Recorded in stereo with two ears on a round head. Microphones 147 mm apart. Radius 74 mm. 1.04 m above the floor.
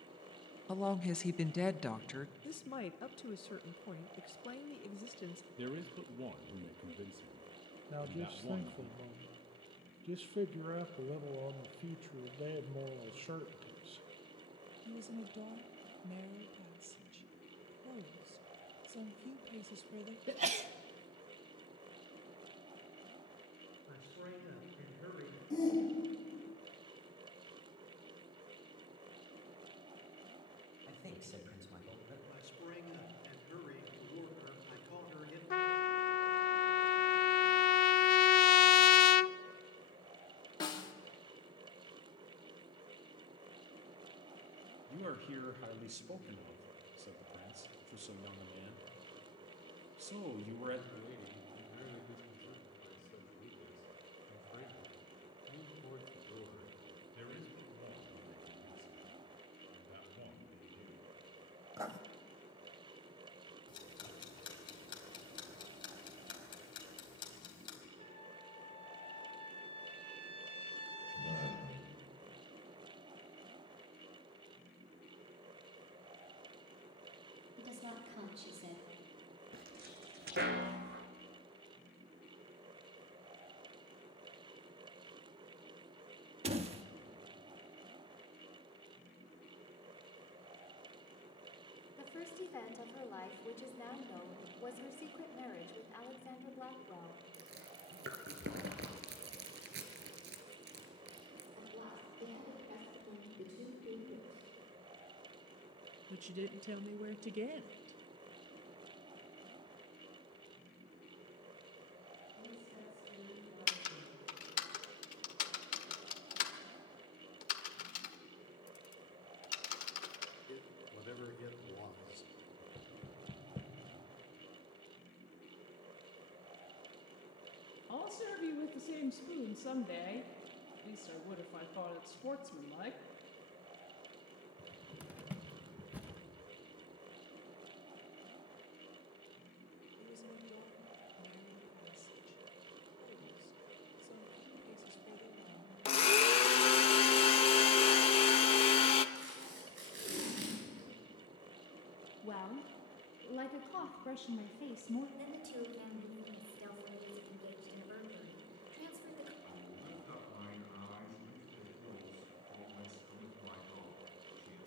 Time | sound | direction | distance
0.7 | a woman speaking | 5° left (ahead or behind) | 0.9 m
2.4 | a woman speaking | 35° left (ahead or behind) | 0.7 m
5.6 | a man speaking | 35° right (ahead or behind) | 0.7 m
7.9 | a man speaking | 35° right (ahead or behind) | 1.0 m
14.8 | a woman speaking | 35° right (ahead or behind) | 0.9 m
20.3 | a sneeze | 45° right (ahead or behind) | 1.3 m
23.9 | a man speaking | 80° right | 3 m
25.5 | a shout | 25° left (ahead or behind) | 1.0 m
30.9 | a man speaking | 20° right (ahead or behind) | 4.5 m
32.3 | a man speaking | 65° left (ahead or behind) | 3 m
35.5 | a trumpet | 55° left (ahead or behind) | 0.6 m
40.6 | a snare drum | 30° left (ahead or behind) | 2 m
44.9 | a man speaking | 40° right (ahead or behind) | 1.8 m
50.9 | a man speaking | 35° left (ahead or behind) | 2.5 m
57.1 | a man speaking | 65° right (ahead or behind) | 4 m
61.8 | writing | 20° right (ahead or behind) | 1.5 m
63.7 | ticking | 30° left (ahead or behind) | 4.5 m
68.0 | a trumpet | 35° right (ahead or behind) | 4 m
71.1 | a man speaking | 40° right (ahead or behind) | 4 m
77.6 | a woman speaking | 40° right (ahead or behind) | 3 m
79.5 | footsteps | 55° right (ahead or behind) | 2 m
86.4 | a door slam | 40° right (ahead or behind) | 1.1 m
92.0 | a woman speaking | 15° left (ahead or behind) | 3.5 m
97.3 | chewing | 70° right (ahead or behind) | 3 m
101.6 | a woman speaking | 45° right (ahead or behind) | 4 m
106.1 | a woman speaking | 45° right (ahead or behind) | 0.9 m
112.4 | a woman speaking | 45° right (ahead or behind) | 10 m
113.7 | typing on a keyboard | 55° left (ahead or behind) | 1.8 m
120.5 | a man speaking | 50° left (ahead or behind) | 2.5 m
122.8 | knocking | 15° right (ahead or behind) | 1.2 m
127.9 | a woman speaking | 55° left (ahead or behind) | 1.6 m
134.6 | a cupboard door | 10° right (ahead or behind) | 1.1 m
140.0 | a woman speaking | 60° left (ahead or behind) | 3 m
145.8 | a blender | 35° left (ahead or behind) | 1.3 m
149.2 | tape being pulled | 85° right | 9.5 m
152.2 | a woman speaking | 35° left (ahead or behind) | 1.5 m
155.2 | a woman speaking | 85° right | 3.5 m
159.4 | a man speaking | 90° right | 8 m